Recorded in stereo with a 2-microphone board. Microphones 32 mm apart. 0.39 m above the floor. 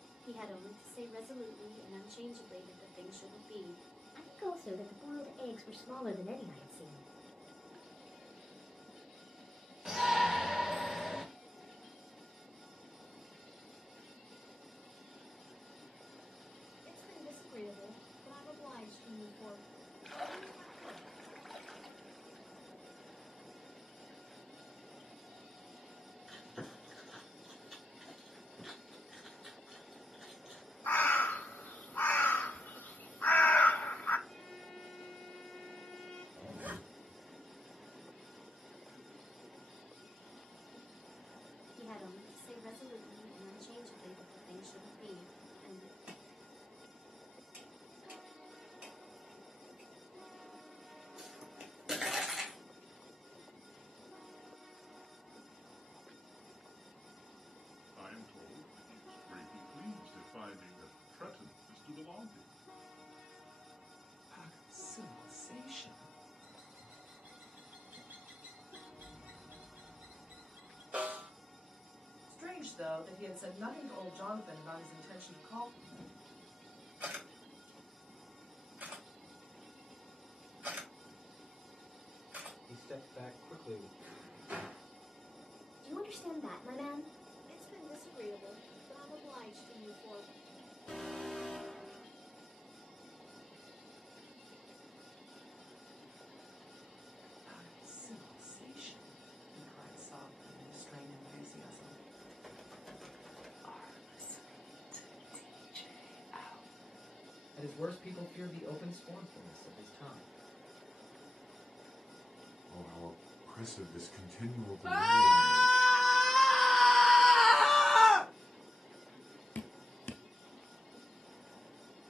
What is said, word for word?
He had only to say resolutely and unchangeably that the thing shouldn't be. I think also that the boiled eggs were smaller than any I had seen. It's been disagreeable, but I'm obliged to move forward. Resolutely and unchangeably that the thing shouldn't be, and I am told that he was greatly pleased at finding that Tretton is to belong to. Pack civilization. Though, that he had said nothing to old Jonathan about his intention to call him. He stepped back quickly. Do you understand that, my man? It's been disagreeable, but I'm obliged to move forward. Civilization, he cried softly in restrained enthusiasm. At his worst, people feared the open scornfulness of his tongue. Oh, how oppressive this continual delirium ah! is.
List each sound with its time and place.
0.3 s a woman speaking: 25° right (ahead or behind), 1.4 m
4.2 s a woman speaking: centre (ahead or behind), 1.0 m
9.8 s a shout: 15° right (ahead or behind), 1.0 m
16.9 s a woman speaking: 35° left (ahead or behind), 1.4 m
20.0 s a splash: 10° left (ahead or behind), 0.7 m
26.3 s chewing: 15° right (ahead or behind), 1.6 m
30.9 s a bird: 65° left (ahead or behind), 0.5 m
34.3 s a violin: 15° left (ahead or behind), 1.1 m
36.4 s a zipper: 65° right (ahead or behind), 0.8 m
41.8 s a woman speaking: 10° left (ahead or behind), 1.5 m
46.1 s chopping: 45° right (ahead or behind), 2 m
51.2 s a pop: 20° right (ahead or behind), 1.6 m
58.0 s a man speaking: 35° right (ahead or behind), 1.8 m
64.3 s a woman speaking: 5° right (ahead or behind), 1.4 m
66.4 s a bird: 80° right, 1.3 m
70.9 s a snare drum: 55° right (ahead or behind), 1.4 m
72.3 s a woman speaking: 55° right (ahead or behind), 2.5 m
75.7 s a camera shutter: 65° right (ahead or behind), 1.5 m
82.7 s a man speaking: 15° right (ahead or behind), 1.6 m
84.0 s a drawer: 75° right (ahead or behind), 1.5 m
85.8 s a woman speaking: 10° right (ahead or behind), 1.3 m
87.5 s a woman speaking: 10° right (ahead or behind), 1.3 m
90.9 s an alarm: 15° left (ahead or behind), 2.0 m
97.5 s a woman speaking: 30° right (ahead or behind), 2.0 m
102.1 s typing on a keyboard: centre (ahead or behind), 1.6 m
103.6 s whispering: 30° left (ahead or behind), 1.3 m
107.6 s a man speaking: 35° left (ahead or behind), 1.5 m
112.7 s a man speaking: 15° left (ahead or behind), 1.2 m
114.8 s a shout: 5° left (ahead or behind), 1.0 m
119.5 s dripping: 65° left (ahead or behind), 0.5 m